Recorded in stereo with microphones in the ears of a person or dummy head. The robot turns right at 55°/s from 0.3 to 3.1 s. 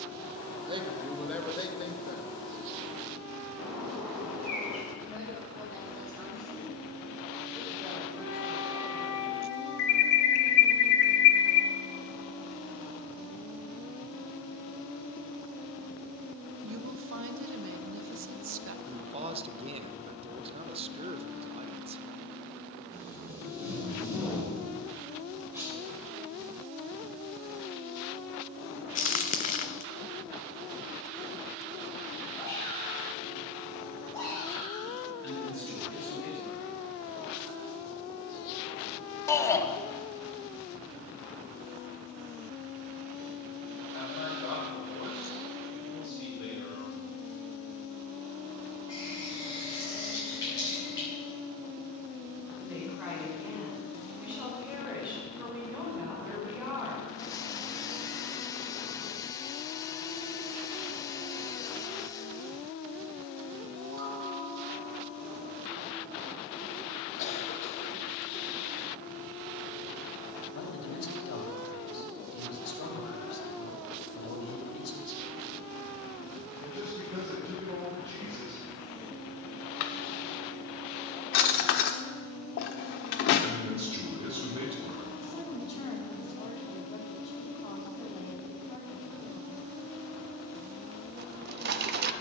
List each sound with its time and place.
0.7 s a man speaking: 30° right, 1.5 m; by 2.3 s 60° left, 1.5 m
3.6 s a bird: centre (ahead or behind), 4 m
4.9 s a woman speaking: 10° right (ahead or behind), 3.5 m
8.1 s a flute: 70° left (ahead or behind), 4 m
9.8 s an alarm: 60° left (ahead or behind), 1.6 m
16.6 s a woman speaking: 70° right (ahead or behind), 0.9 m
18.9 s a man speaking: 30° right (ahead or behind), 0.6 m
22.9 s tape being pulled: 10° right (ahead or behind), 2.5 m
28.9 s a crack: 40° left (ahead or behind), 0.6 m
32.4 s a shout: 20° left (ahead or behind), 7 m
35.2 s a man speaking: 60° left (ahead or behind), 5 m
39.3 s a shout: 15° left (ahead or behind), 1.3 m
43.9 s a man speaking: 65° left (ahead or behind), 4.5 m
48.9 s a running tap: 25° left (ahead or behind), 4.5 m
52.6 s a woman speaking: 5° right (ahead or behind), 4.5 m
57.1 s a blender: 20° left (ahead or behind), 0.8 m
63.8 s a chime: 50° right (ahead or behind), 2.5 m
67.2 s a cough: 35° left (ahead or behind), 0.7 m
70.5 s a man speaking: 75° left (ahead or behind), 3 m
76.6 s a man speaking: 25° right (ahead or behind), 4 m
79.8 s a drawer: 60° left (ahead or behind), 1.1 m
83.4 s a man speaking: 25° right (ahead or behind), 3.5 m
85.2 s a woman speaking: 25° left (ahead or behind), 3.5 m
91.2 s a drawer: 55° right (ahead or behind), 0.8 m